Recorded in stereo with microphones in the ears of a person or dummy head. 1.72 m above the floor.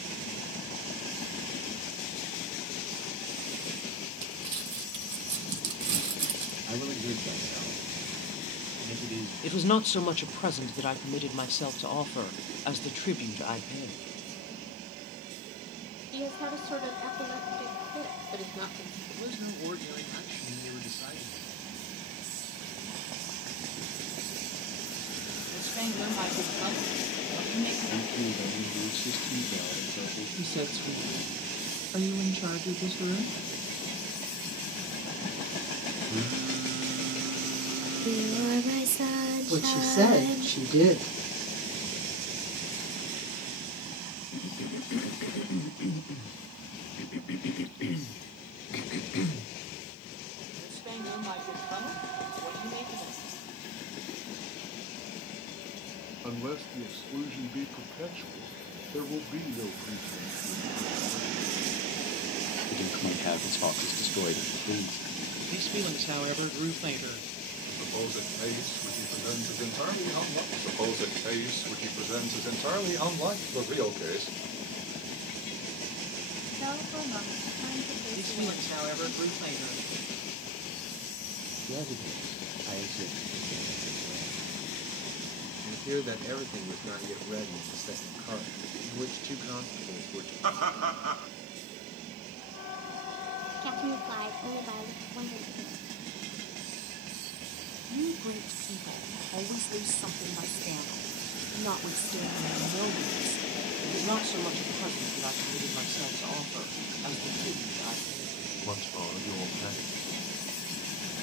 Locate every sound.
4.2 s crumpling: 50° right (ahead or behind), 3 m
6.7 s a man speaking: 40° right (ahead or behind), 1.6 m
9.4 s a woman speaking: 45° left (ahead or behind), 0.5 m
16.1 s a woman speaking: 15° right (ahead or behind), 1.7 m
19.1 s a man speaking: 45° right (ahead or behind), 1.7 m
25.5 s a woman speaking: 5° right (ahead or behind), 2 m
27.9 s a man speaking: 40° left (ahead or behind), 0.9 m
30.4 s a woman speaking: 20° right (ahead or behind), 1.1 m
36.1 s singing: 40° right (ahead or behind), 1.2 m
37.8 s singing: 60° right (ahead or behind), 1.0 m
39.5 s a woman speaking: 65° right (ahead or behind), 2.5 m
44.3 s a cough: 50° left (ahead or behind), 0.7 m
50.6 s a woman speaking: 20° right (ahead or behind), 0.5 m
56.2 s a man speaking: 5° left (ahead or behind), 1.1 m
62.7 s a man speaking: 45° left (ahead or behind), 0.8 m
65.5 s a man speaking: 30° right (ahead or behind), 0.7 m
67.7 s a man speaking: 60° right (ahead or behind), 3.5 m
70.5 s a man speaking: 10° right (ahead or behind), 2 m
76.6 s a woman speaking: 15° right (ahead or behind), 1.4 m
78.1 s a man speaking: 65° right (ahead or behind), 3 m
81.7 s a man speaking: 25° right (ahead or behind), 0.6 m
85.6 s a man speaking: 10° right (ahead or behind), 1.2 m
90.4 s laughter: 80° right, 1.1 m
93.6 s a woman speaking: 15° right (ahead or behind), 0.8 m
97.9 s a woman speaking: 45° right (ahead or behind), 0.7 m
103.8 s a woman speaking: 20° right (ahead or behind), 2.5 m
108.7 s a man speaking: 20° left (ahead or behind), 0.7 m